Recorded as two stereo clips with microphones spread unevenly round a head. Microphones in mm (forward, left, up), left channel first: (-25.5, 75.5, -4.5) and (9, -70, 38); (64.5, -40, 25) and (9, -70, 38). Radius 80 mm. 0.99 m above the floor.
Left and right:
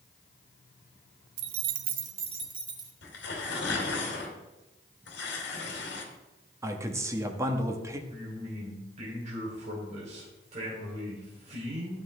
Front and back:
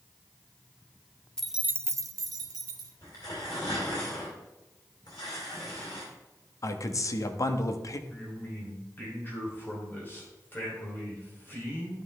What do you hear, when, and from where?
1.4 s keys jangling: 50° right, 0.7 m; by 2.9 s 145° right, 2.0 m
3.0 s tearing paper: 80° left, 2.5 m
6.6 s a man speaking: straight ahead, 1.2 m
8.1 s a man speaking: 25° right, 3 m